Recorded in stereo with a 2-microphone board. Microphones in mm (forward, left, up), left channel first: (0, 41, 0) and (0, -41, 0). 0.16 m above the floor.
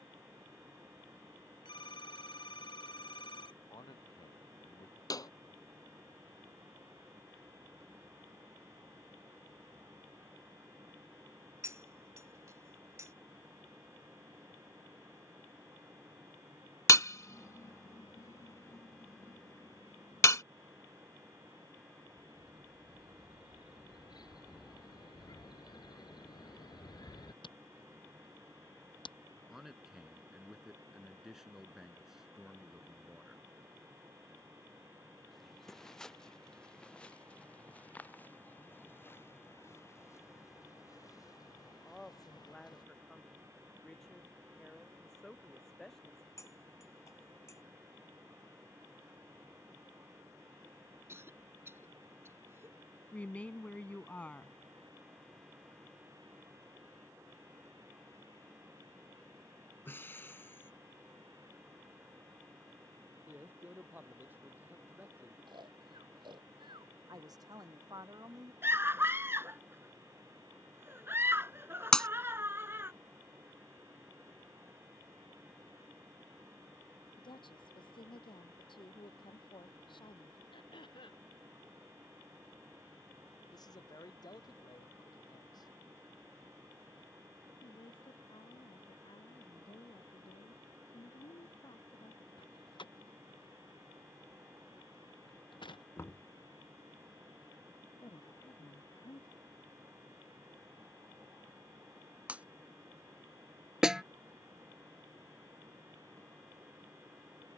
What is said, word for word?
On it came, and with it an additional bank of stormy-looking water. All seemed glad of her coming, Richard, Harold, and Sophie especially. Remain where you are. Yes, Yoda Pavlovich will come directly. I was telling your father only... The Duchess was seeing again the two who had come forth shining from them. This is a very delicate road, Uncle Rex. We wasted hour after hour and day after day, and we've only talked about the... What in heaven's country?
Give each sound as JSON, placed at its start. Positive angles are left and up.
{"t": 1.6, "sound": "a phone ringing", "side_deg": 70}
{"t": 3.7, "sound": "a man speaking", "side_deg": 70}
{"t": 5.1, "sound": "a clap", "side_deg": 45}
{"t": 11.6, "sound": "cutlery clinking", "side_deg": -40}
{"t": 16.9, "sound": "hammering", "side_deg": 40}
{"t": 22.2, "sound": "a bird", "side_deg": 60}
{"t": 27.4, "sound": "a camera shutter", "side_deg": 75}
{"t": 29.5, "sound": "a man speaking", "side_deg": -5}
{"t": 35.3, "sound": "footsteps", "side_deg": 5}
{"t": 41.9, "sound": "a woman speaking", "side_deg": 5}
{"t": 46.4, "sound": "cutlery clinking", "side_deg": 40}
{"t": 51.1, "sound": "a cough", "side_deg": -30}
{"t": 53.1, "sound": "a woman speaking", "side_deg": 15}
{"t": 59.9, "sound": "breathing", "side_deg": 25}
{"t": 63.3, "sound": "a man speaking", "side_deg": -20}
{"t": 65.5, "sound": "snoring", "side_deg": -70}
{"t": 67.1, "sound": "a woman speaking", "side_deg": -50}
{"t": 68.6, "sound": "a scream", "side_deg": -30}
{"t": 71.9, "sound": "breaking glass", "side_deg": 10}
{"t": 77.2, "sound": "a woman speaking", "side_deg": 75}
{"t": 80.5, "sound": "throat clearing", "side_deg": 80}
{"t": 83.5, "sound": "a man speaking", "side_deg": 55}
{"t": 87.6, "sound": "a woman speaking", "side_deg": 80}
{"t": 92.4, "sound": "a door slam", "side_deg": 75}
{"t": 96.0, "sound": "knocking", "side_deg": 35}
{"t": 98.0, "sound": "a woman speaking", "side_deg": 60}
{"t": 102.3, "sound": "breaking glass", "side_deg": -15}
{"t": 103.8, "sound": "a snare drum", "side_deg": -10}